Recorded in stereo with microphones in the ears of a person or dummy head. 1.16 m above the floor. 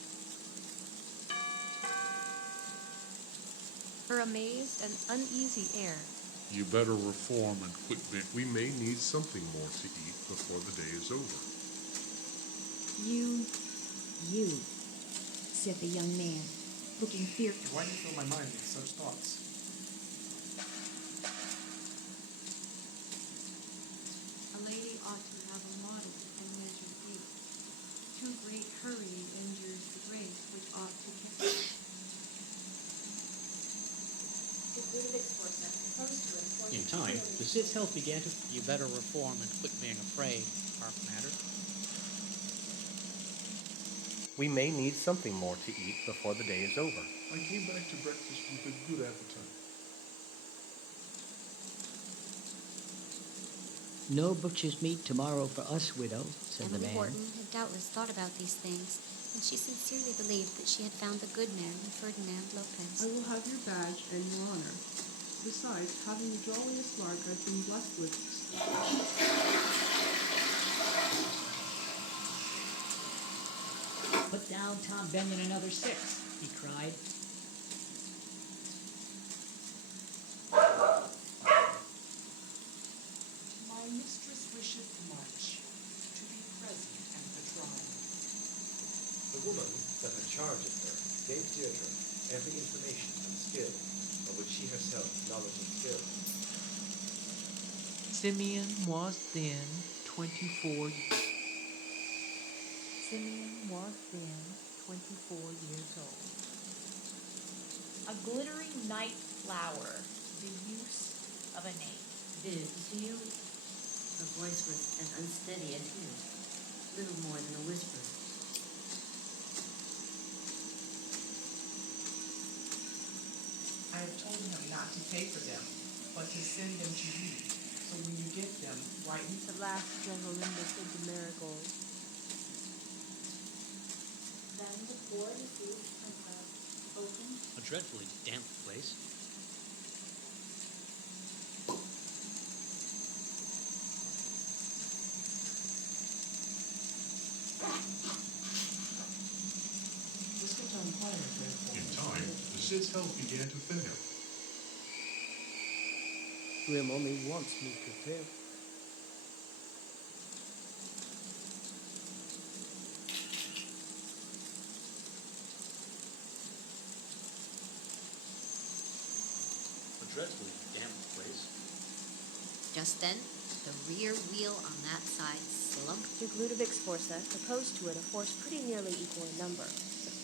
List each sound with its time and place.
1.3 s a doorbell: 30° left (ahead or behind), 1.5 m
4.1 s a woman speaking: 75° right (ahead or behind), 0.7 m
6.5 s a man speaking: 60° right (ahead or behind), 0.8 m
8.3 s a man speaking: 55° left (ahead or behind), 0.7 m
13.0 s a woman speaking: 35° left (ahead or behind), 0.6 m
17.6 s a man speaking: 60° right (ahead or behind), 1.9 m
24.5 s a woman speaking: 75° left (ahead or behind), 1.4 m
31.4 s a sneeze: 40° right (ahead or behind), 2 m
34.8 s a woman speaking: 70° left (ahead or behind), 3.5 m
36.7 s a man speaking: 30° right (ahead or behind), 1.0 m
38.5 s a man speaking: 50° right (ahead or behind), 0.5 m
44.4 s a man speaking: 10° left (ahead or behind), 0.6 m
47.3 s a man speaking: 45° right (ahead or behind), 1.8 m
54.1 s a man speaking: 5° right (ahead or behind), 0.5 m
56.6 s a woman speaking: 80° right, 0.9 m
63.0 s a woman speaking: 60° left (ahead or behind), 0.8 m
68.5 s a toilet flushing: 35° left (ahead or behind), 2.5 m
74.3 s a man speaking: 40° left (ahead or behind), 0.8 m
80.5 s a shout: 40° right (ahead or behind), 1.5 m
83.6 s a woman speaking: 55° right (ahead or behind), 3 m
89.3 s a man speaking: 40° right (ahead or behind), 4 m
96.3 s keys jangling: 60° left (ahead or behind), 5 m
98.1 s a woman speaking: centre (ahead or behind), 0.8 m
101.1 s a snare drum: 75° left (ahead or behind), 1.5 m
103.0 s a woman speaking: 15° left (ahead or behind), 1.0 m
108.1 s a woman speaking: 15° left (ahead or behind), 1.8 m
112.3 s a woman speaking: 5° right (ahead or behind), 3.5 m
118.5 s scissors: 40° left (ahead or behind), 1.0 m
123.9 s a woman speaking: 35° right (ahead or behind), 7.5 m
129.5 s a woman speaking: 5° left (ahead or behind), 0.6 m
134.6 s a woman speaking: 85° left, 3.5 m
137.6 s a man speaking: 35° right (ahead or behind), 0.7 m
141.7 s a pop: 50° left (ahead or behind), 3.5 m
147.6 s a zipper: 85° left, 4 m
150.4 s a woman speaking: 70° left (ahead or behind), 3 m
151.7 s a man speaking: 65° right (ahead or behind), 4.5 m
156.7 s a man speaking: 15° left (ahead or behind), 0.6 m
163.1 s a camera shutter: 35° left (ahead or behind), 3 m
170.0 s a man speaking: 20° left (ahead or behind), 1.8 m
172.7 s a woman speaking: 65° right (ahead or behind), 1.2 m
176.2 s a woman speaking: 5° right (ahead or behind), 0.8 m